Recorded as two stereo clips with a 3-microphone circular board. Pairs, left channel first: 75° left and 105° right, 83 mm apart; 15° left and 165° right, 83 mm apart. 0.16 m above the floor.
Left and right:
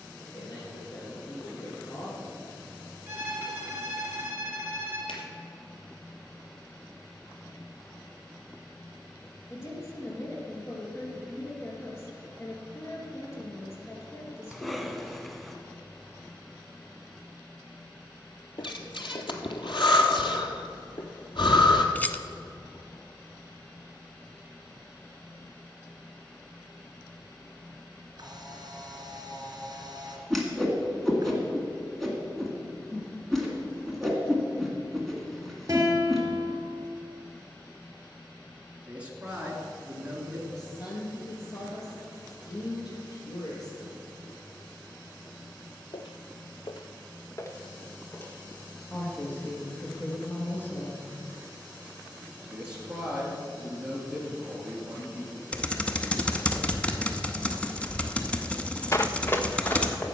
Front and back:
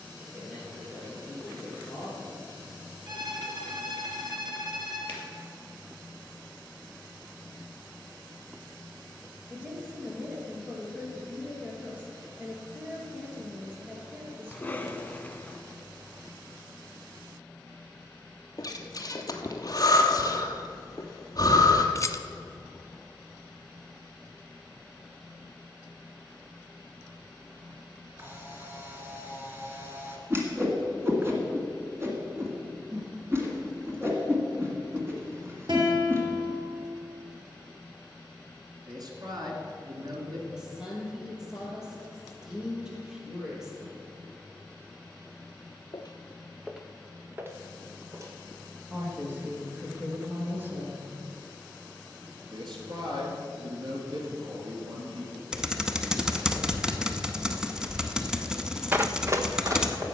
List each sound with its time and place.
0.2 s a man speaking: 110° left, 4.5 m
3.1 s a violin: 160° right, 2 m
5.1 s a finger snap: 80° left, 3 m
9.5 s a woman speaking: 130° left, 3 m
14.5 s a cough: 15° right, 1.0 m
18.6 s breathing: 60° left, 1.1 m
21.9 s a rattle: 15° left, 0.6 m
28.1 s a camera shutter: 115° right, 2 m
30.3 s a whoosh: 160° left, 2 m
35.7 s a guitar: 150° right, 2.5 m
38.9 s a man speaking: 175° right, 2.5 m
40.5 s a woman speaking: 115° left, 3.5 m
45.9 s footsteps: 45° left, 1.0 m; by 48.3 s 140° left, 3 m
48.9 s a woman speaking: 135° left, 2.5 m
52.5 s a man speaking: 175° left, 3 m
55.5 s typing on a keyboard: 130° left, 0.8 m
58.9 s running footsteps: 130° left, 0.8 m; by 60.0 s 145° left, 2.5 m